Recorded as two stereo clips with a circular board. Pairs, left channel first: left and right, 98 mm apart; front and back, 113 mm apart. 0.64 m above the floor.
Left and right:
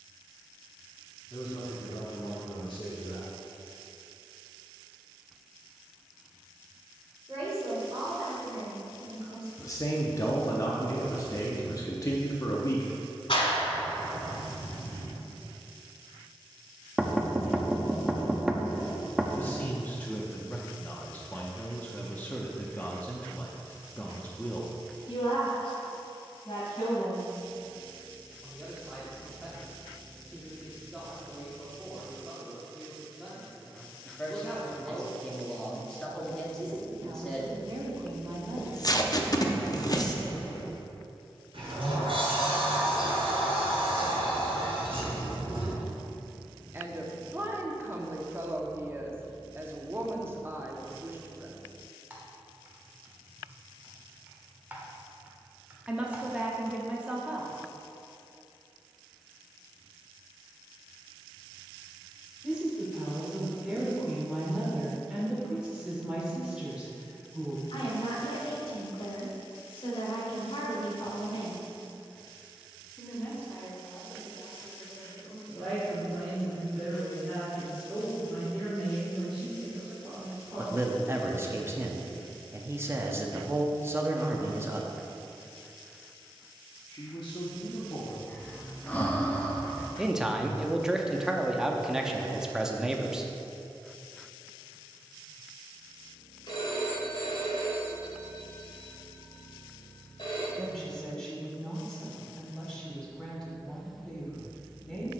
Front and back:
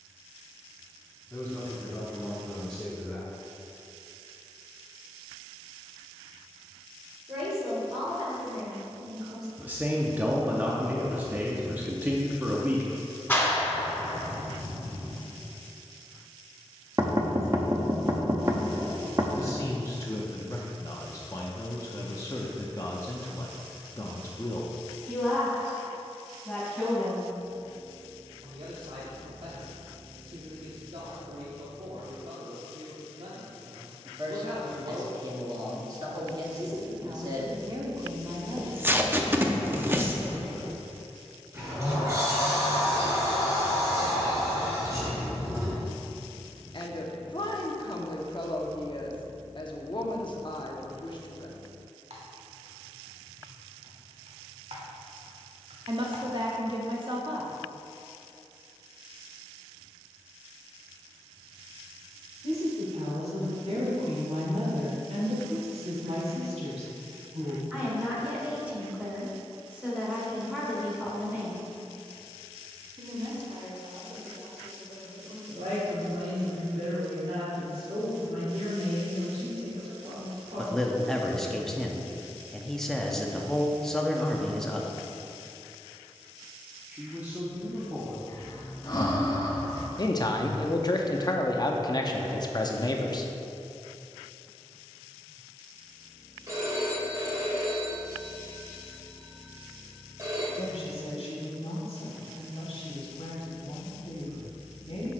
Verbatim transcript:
There was nothing to help him off when we saved her out. Grace knows all about the bear when he calls it. The same dull, monotony of his days, which continued for a week. This seems to have been recognized by those who have asserted that God's intellect, God's will. He laughed. That killed him. On the other side of the spectrum, secretly dark the week before because of fear of gunmen. The first time Isaac came along, he stumbled against Eve and said, "The Dairy Queen might like." And a fine comely fellow he is, as a woman's eye could wish for him. I must go back and give myself up. This is the palace of the Fairy Queen, my mother, and the princesses, my sisters, who... I am not yet eighteen, Clara, so that I can hardly follow him. In the next dialogue of the Gospels of the life of mine has been bitterly happy, and so with my dear maid when she thinks upon the problem. But little ever escapes him, and he says that the whole Southern army is ugly. She was so beautiful. In time, it will drift entirely out of connection with its present neighbors. Then she said she would not suffer unless she was granted one favor. Yea,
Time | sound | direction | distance
1.3 | a man speaking | 65° left | 1.8 m
7.3 | a woman speaking | 140° right | 1.9 m
9.6 | a man speaking | 115° left | 0.6 m
13.3 | a clap | 75° left | 1.9 m
17.0 | knocking | 170° right | 0.6 m
19.4 | a man speaking | 30° left | 0.6 m
25.1 | a woman speaking | 80° left | 2.0 m
28.4 | a man speaking | 170° right | 1.0 m
34.0 | a man speaking | 170° left | 1.4 m
36.6 | a woman speaking | 130° right | 1.1 m
38.6 | tape being pulled | 115° left | 0.6 m
41.5 | a sliding door | 120° right | 2.5 m
46.7 | a woman speaking | 30° right | 0.8 m
52.1 | typing on a keyboard | 160° right | 1.1 m
55.9 | a woman speaking | 160° right | 0.8 m
62.4 | a woman speaking | 170° right | 1.7 m
67.7 | a woman speaking | 105° left | 2 m
73.0 | a woman speaking | 155° left | 1.8 m
75.5 | a woman speaking | 175° left | 2.0 m
80.6 | a man speaking | 80° right | 0.7 m
86.9 | a man speaking | 110° left | 0.9 m
88.3 | breathing | 25° left | 1.0 m
90.0 | a man speaking | 10° right | 0.6 m
96.5 | a phone ringing | 120° left | 2 m
100.6 | a woman speaking | straight ahead | 1.5 m